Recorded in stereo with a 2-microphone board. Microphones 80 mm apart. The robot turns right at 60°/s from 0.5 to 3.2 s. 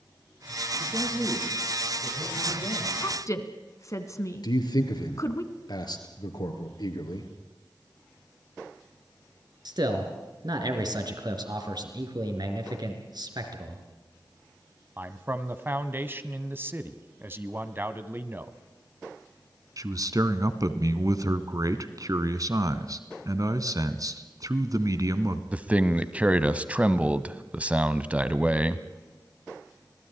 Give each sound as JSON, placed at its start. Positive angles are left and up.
{"t": 0.8, "sound": "a man speaking", "azimuth_deg": -45, "distance_m": 5.5}
{"t": 3.0, "sound": "a woman speaking", "side_deg": 50, "distance_m": 1.9}
{"t": 4.4, "sound": "a man speaking", "side_deg": 65, "distance_m": 3.5}
{"t": 9.7, "sound": "a man speaking", "side_deg": -65, "distance_m": 3.5}
{"t": 15.0, "sound": "a man speaking", "side_deg": -30, "distance_m": 1.2}
{"t": 19.8, "sound": "a man speaking", "side_deg": -50, "distance_m": 1.5}
{"t": 25.5, "sound": "a man speaking", "side_deg": -20, "distance_m": 1.0}